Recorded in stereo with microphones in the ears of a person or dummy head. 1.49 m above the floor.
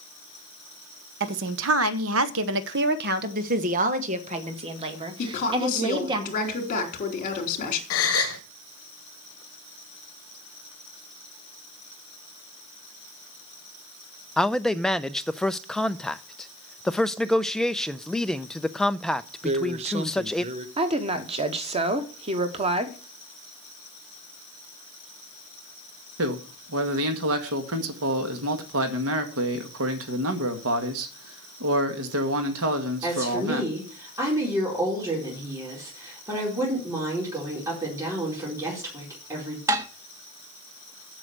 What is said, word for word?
At the same time, he has given a clear account of the physiology of pregnancy and labor. He caught and has laid down and dragged her back toward the atom smash. How had they managed the first contact? The first negotiations leading to the compact between two such a... I did not judge so, he replied. Two. Whether the intellectual principle is multiplied numerically according to the number of bodies, or is there one intelligence for all men? As for me, I'm a year older than he is, but I wouldn't mind going up and down from Guestwick every...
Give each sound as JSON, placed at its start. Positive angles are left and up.
{"t": 1.2, "sound": "a woman speaking", "side_deg": -60, "distance_m": 1.0}
{"t": 5.2, "sound": "a woman speaking", "side_deg": 50, "distance_m": 3.0}
{"t": 7.9, "sound": "a gasp", "side_deg": 70, "distance_m": 0.8}
{"t": 14.4, "sound": "a man speaking", "side_deg": 5, "distance_m": 0.5}
{"t": 19.4, "sound": "a man speaking", "side_deg": -35, "distance_m": 1.0}
{"t": 20.8, "sound": "a woman speaking", "side_deg": -35, "distance_m": 1.3}
{"t": 26.2, "sound": "a man speaking", "side_deg": -75, "distance_m": 1.8}
{"t": 33.0, "sound": "a woman speaking", "side_deg": -15, "distance_m": 4.5}
{"t": 39.7, "sound": "dishes clattering", "side_deg": -20, "distance_m": 0.8}